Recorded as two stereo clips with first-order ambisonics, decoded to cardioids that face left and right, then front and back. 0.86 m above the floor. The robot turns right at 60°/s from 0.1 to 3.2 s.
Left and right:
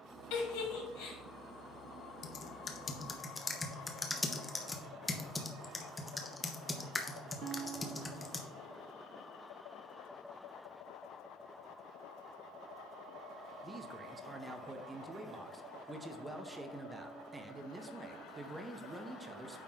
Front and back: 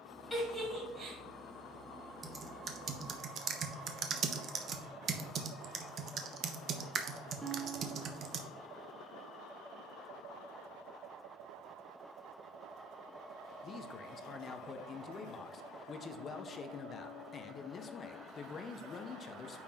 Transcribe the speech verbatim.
These grains are now put into a box, which is well shaken about, and in this way, the grains run each other's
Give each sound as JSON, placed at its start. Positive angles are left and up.
{"t": 0.3, "sound": "a giggle", "azimuth_deg": 80, "distance_m": 1.9}
{"t": 2.2, "sound": "typing on a keyboard", "azimuth_deg": 110, "distance_m": 0.6}
{"t": 7.4, "sound": "a guitar", "azimuth_deg": -105, "distance_m": 0.9}
{"t": 13.6, "sound": "a man speaking", "azimuth_deg": -25, "distance_m": 0.6}